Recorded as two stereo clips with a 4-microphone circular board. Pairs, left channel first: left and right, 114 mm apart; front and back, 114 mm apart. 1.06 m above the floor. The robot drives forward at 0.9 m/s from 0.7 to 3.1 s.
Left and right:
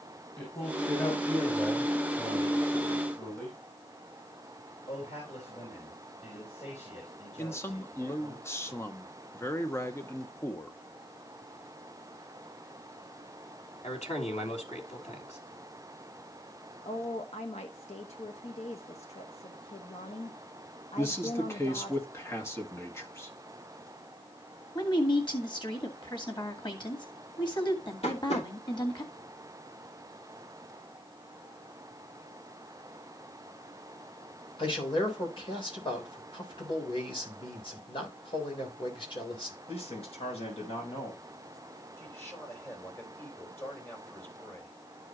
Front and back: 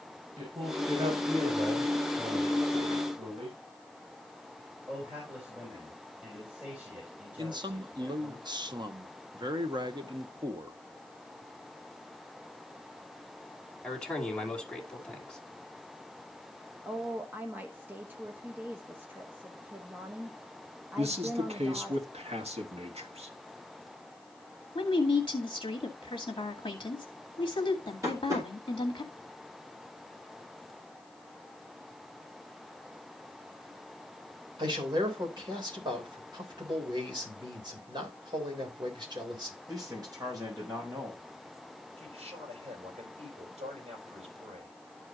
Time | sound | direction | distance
0.4 | a man speaking | 135° left | 3.5 m
4.9 | a man speaking | 105° left | 4.5 m
7.4 | a man speaking | 150° left | 1.0 m
13.8 | a man speaking | 80° left | 3 m
16.9 | a woman speaking | 105° left | 1.0 m
21.0 | a man speaking | 160° left | 1.9 m
24.8 | a woman speaking | 45° left | 2 m
28.0 | tapping | 120° left | 4.5 m
34.6 | a man speaking | 135° left | 3.5 m
39.7 | a man speaking | 125° left | 4 m
42.0 | a man speaking | 160° left | 4.5 m